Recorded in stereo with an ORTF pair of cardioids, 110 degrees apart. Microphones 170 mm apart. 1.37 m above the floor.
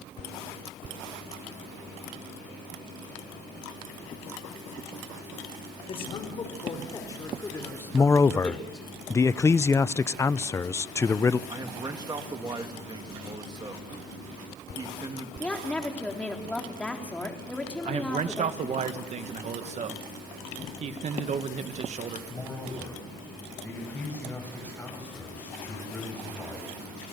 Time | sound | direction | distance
5.9 | a man speaking | 35° left | 4.5 m
7.9 | a man speaking | 15° left | 0.6 m
11.5 | a man speaking | 25° right | 2.5 m
15.4 | a woman speaking | 10° left | 3.5 m
17.9 | a man speaking | 45° right | 1.6 m
22.3 | a man speaking | 10° left | 9 m